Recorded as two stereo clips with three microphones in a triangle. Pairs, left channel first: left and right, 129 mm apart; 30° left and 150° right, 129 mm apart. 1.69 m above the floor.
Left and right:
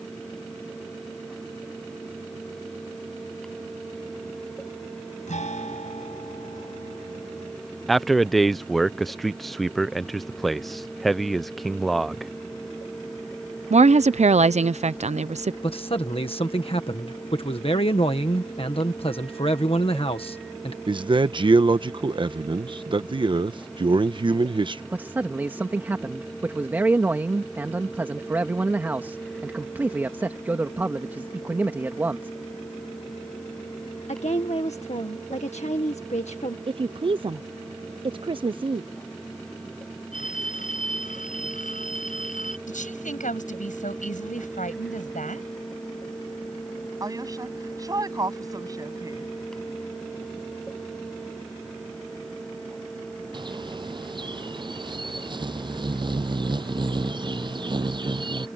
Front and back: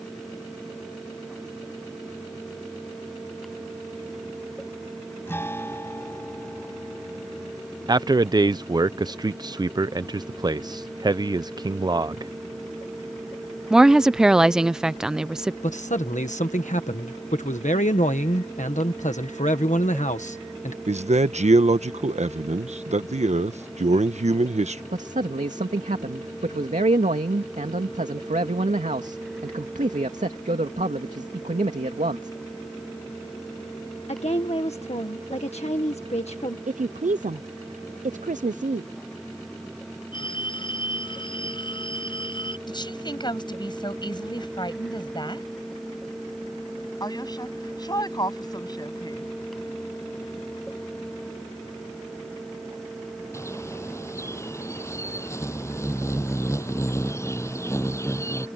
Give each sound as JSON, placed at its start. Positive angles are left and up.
{"t": 5.3, "sound": "a guitar", "azimuth_deg": 100}
{"t": 7.9, "sound": "a man speaking", "azimuth_deg": 175}
{"t": 13.7, "sound": "a woman speaking", "azimuth_deg": -65}
{"t": 15.6, "sound": "a man speaking", "azimuth_deg": 50}
{"t": 20.9, "sound": "a man speaking", "azimuth_deg": -135}
{"t": 24.9, "sound": "a man speaking", "azimuth_deg": -165}
{"t": 34.1, "sound": "a woman speaking", "azimuth_deg": 60}
{"t": 36.7, "sound": "a woman speaking", "azimuth_deg": -140}
{"t": 40.1, "sound": "a phone ringing", "azimuth_deg": 80}
{"t": 42.7, "sound": "a woman speaking", "azimuth_deg": 85}
{"t": 47.0, "sound": "a woman speaking", "azimuth_deg": -30}
{"t": 53.3, "sound": "a bird", "azimuth_deg": -40}